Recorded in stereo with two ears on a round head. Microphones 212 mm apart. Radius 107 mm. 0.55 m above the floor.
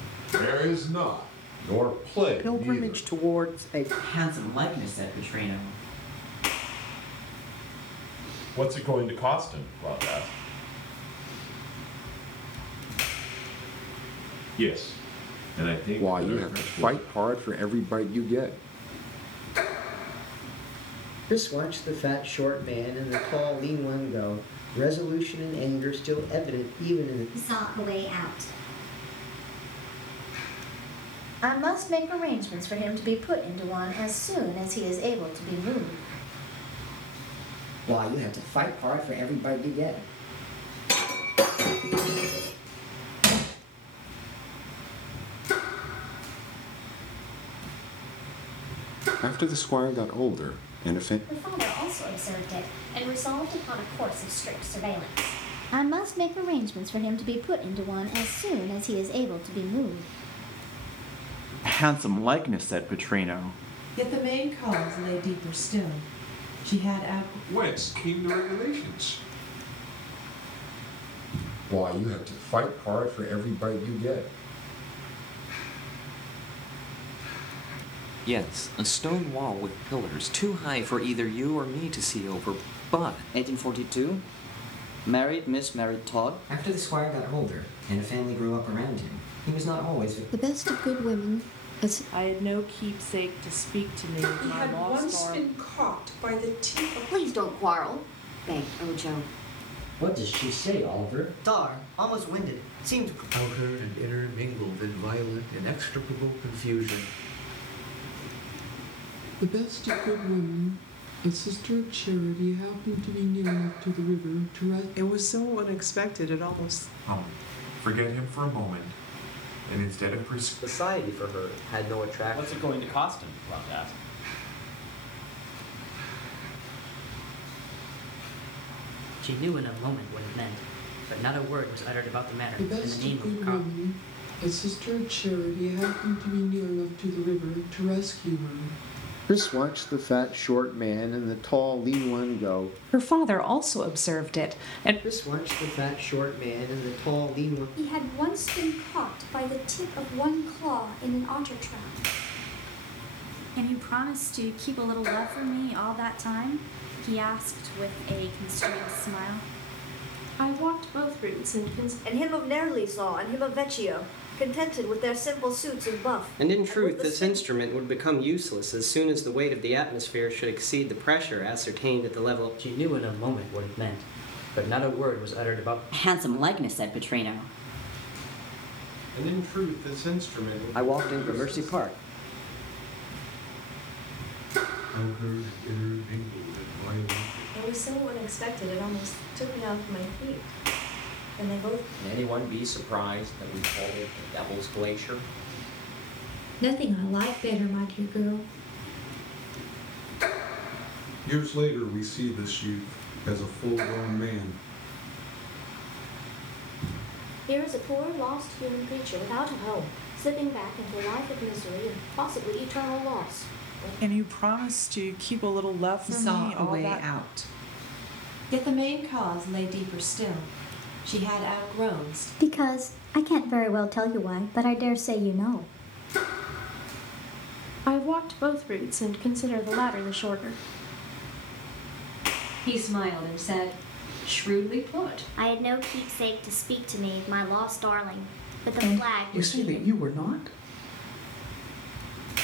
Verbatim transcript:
There is not, nor plague pilgrimage either. Towards a handsome likeness, said Petrino. What's it going to cost him? Rob asked. Yes. And I think why you have to fight hard for every bite you get. Chris watched the fat, short man and the tall, lean one go, resolution and anger still evident even in the... He saw a way out. I must make arrangements for him to be put into one as soon as he is able to be moved. Why, you have to fight hard for every bite you get. After the squire got older, and a fa- My father also observed it, and resolved upon a course of strict surveillance. I must make arrangements for him to be put into one as soon as he is able to be moved. A handsome likeness, said Petrino. Yet the main cause lay deeper still. She had out... Whence came the regulations? Why, you have to fight hard for every bite you get. Yes, a stone wall with pillars too high for either you or me to see over, but... eighteen forty-two, married Miss Married Todd. After the squire got older, and a family grew up around him, he was not always... The best of good women... As I had no keepsake to speak to me of my lost arm. He had once been caught by the teeth of... Please don't quarrel, begged Ojo. What does she say, Oliver? Dar, almost winded, seemed... Outer and inner mingled in violent, inextricable confusion. The best of good women, a sister of Charity, happened to be near enough to the river to rest... It was so unexpected, it almost... Um, forget him for a moment. And instead of pers- society for her had no attraction. What's it going to cost him? Rob asked. She knew in a moment what it meant, but not a word was uttered about the matter. The best in the name of good women, a sister of Charity, happened to be near enough to the river to rescue her. Chris watched the fat, short man and the tall, lean one go. Her father also observed it, and Chris watched the fat, short man and the tall, lean one. He had once been caught by the tip of one claw in an otter trap. And you promised to keep a little love for me all that time? He asked with a constrained smile. I walked both routes and cons- And him of Nerli saw, and him of Vecchio, contented with their simple suits of buff. And in truth, and this sp- instrument would become useless as soon as the weight of the atmosphere should exceed the pressure ascertained at the level... She knew in a moment what it meant, but not a word was uttered about... A handsome likeness, said Petrino. And in truth, this instrument... I walked in Gramercy Park. It was so unexpected, it almost took me off my feet. And they both... Can anyone be surprised that we called it the Devil's Glacier? Nothing I like better, my dear girl. Years later, we see this youth as a full-grown man. Here is a poor, lost human creature without a home, slipping back into a life of misery and possibly eternal loss. And you promised to keep a little love for me all a way that... out. Yet the main cause lay deeper still. She had outgrown. Because I can't very well tell you why, but I dare say you know. I walked both routes and consider the latter the shorter. He smiled and said, shrewdly put. I had no keepsake to speak to me of my lost darling, but the and flag... You say that you were not?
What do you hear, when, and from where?
0.3 s a man speaking: 45° right (ahead or behind), 2.5 m; by 3.0 s 10° left (ahead or behind), 2.5 m
2.3 s a woman speaking: 10° left (ahead or behind), 0.7 m
4.0 s a woman speaking: 45° right (ahead or behind), 3.5 m
8.6 s a man speaking: 5° left (ahead or behind), 3.5 m
14.6 s a man speaking: 5° left (ahead or behind), 4 m
16.0 s a man speaking: 5° right (ahead or behind), 0.6 m
21.3 s a man speaking: 25° left (ahead or behind), 1.9 m
27.3 s a woman speaking: 30° right (ahead or behind), 5.5 m
31.4 s a woman speaking: 10° right (ahead or behind), 2.5 m
37.9 s a man speaking: 30° right (ahead or behind), 3.5 m
40.9 s breaking glass: 10° left (ahead or behind), 4.5 m
43.2 s a gunshot: 40° right (ahead or behind), 1.5 m
49.2 s a man speaking: 20° left (ahead or behind), 0.6 m
51.3 s a woman speaking: 5° right (ahead or behind), 4 m
55.7 s a woman speaking: 20° right (ahead or behind), 0.7 m
61.6 s a woman speaking: 5° right (ahead or behind), 0.6 m
64.0 s a woman speaking: 10° left (ahead or behind), 4 m
67.5 s a man speaking: 20° right (ahead or behind), 5 m
71.7 s a man speaking: centre (ahead or behind), 3 m
78.3 s a man speaking: centre (ahead or behind), 0.8 m
83.3 s a man speaking: 25° left (ahead or behind), 0.8 m
86.5 s a man speaking: 10° right (ahead or behind), 5 m
90.3 s a woman speaking: centre (ahead or behind), 0.7 m
92.1 s a woman speaking: 25° right (ahead or behind), 0.9 m
94.4 s a woman speaking: 35° right (ahead or behind), 4 m
97.1 s a woman speaking: centre (ahead or behind), 1.8 m
100.0 s a man speaking: 15° right (ahead or behind), 4 m
101.5 s a man speaking: 75° right (ahead or behind), 2.5 m
103.3 s a man speaking: 65° right (ahead or behind), 1.7 m
109.4 s a woman speaking: 50° right (ahead or behind), 1.0 m
115.0 s a woman speaking: 50° left (ahead or behind), 0.9 m
117.1 s a man speaking: 70° right (ahead or behind), 2.5 m
120.6 s a man speaking: 15° left (ahead or behind), 1.6 m
122.3 s a man speaking: 25° left (ahead or behind), 1.5 m
129.2 s a man speaking: 60° right (ahead or behind), 1.7 m
132.6 s a woman speaking: centre (ahead or behind), 3 m
139.3 s a man speaking: 15° left (ahead or behind), 0.6 m
142.9 s a woman speaking: centre (ahead or behind), 0.6 m
145.0 s a man speaking: 35° left (ahead or behind), 1.6 m
147.8 s a woman speaking: 20° left (ahead or behind), 1.8 m
153.6 s a woman speaking: 40° right (ahead or behind), 0.8 m
160.4 s a woman speaking: 40° right (ahead or behind), 1.8 m
162.1 s a woman speaking: 5° left (ahead or behind), 1.8 m
166.4 s a man speaking: 45° right (ahead or behind), 1.3 m
172.6 s a man speaking: 20° left (ahead or behind), 1.3 m
175.9 s a woman speaking: 25° right (ahead or behind), 1.0 m
179.1 s a man speaking: 65° right (ahead or behind), 1.9 m
180.8 s a man speaking: 5° left (ahead or behind), 0.8 m
184.9 s a man speaking: 55° right (ahead or behind), 3 m
187.5 s a woman speaking: centre (ahead or behind), 3 m
192.0 s a man speaking: 15° right (ahead or behind), 2.5 m
196.6 s a woman speaking: 30° left (ahead or behind), 1.7 m
201.3 s a man speaking: 10° left (ahead or behind), 3 m
207.5 s a woman speaking: 15° left (ahead or behind), 1.4 m
214.0 s a woman speaking: 30° right (ahead or behind), 0.7 m
216.1 s a woman speaking: 40° right (ahead or behind), 0.9 m
218.5 s a woman speaking: 20° right (ahead or behind), 3 m
222.4 s a woman speaking: 15° left (ahead or behind), 0.8 m
227.9 s a woman speaking: centre (ahead or behind), 1.1 m
232.7 s a woman speaking: 5° right (ahead or behind), 4.5 m
235.4 s a woman speaking: 50° right (ahead or behind), 1.5 m
238.8 s a woman speaking: 15° left (ahead or behind), 1.5 m